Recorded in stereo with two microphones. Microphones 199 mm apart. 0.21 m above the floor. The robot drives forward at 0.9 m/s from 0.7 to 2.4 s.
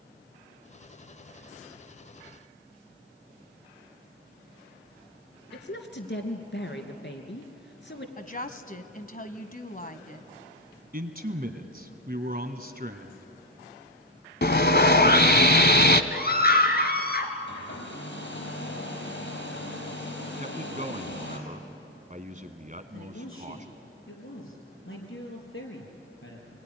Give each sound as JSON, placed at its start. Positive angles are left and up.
{"t": 5.5, "sound": "a woman speaking", "side_deg": 60, "distance_m": 2.5}
{"t": 8.2, "sound": "a woman speaking", "side_deg": 40, "distance_m": 1.3}
{"t": 10.9, "sound": "a man speaking", "side_deg": -45, "distance_m": 1.7}
{"t": 14.4, "sound": "sawing", "side_deg": 50, "distance_m": 1.0}
{"t": 16.1, "sound": "a scream", "side_deg": 50, "distance_m": 3.0}
{"t": 17.5, "sound": "a hair dryer", "side_deg": 65, "distance_m": 4.0}
{"t": 20.4, "sound": "a man speaking", "side_deg": -35, "distance_m": 1.7}
{"t": 22.9, "sound": "a man speaking", "side_deg": 75, "distance_m": 5.0}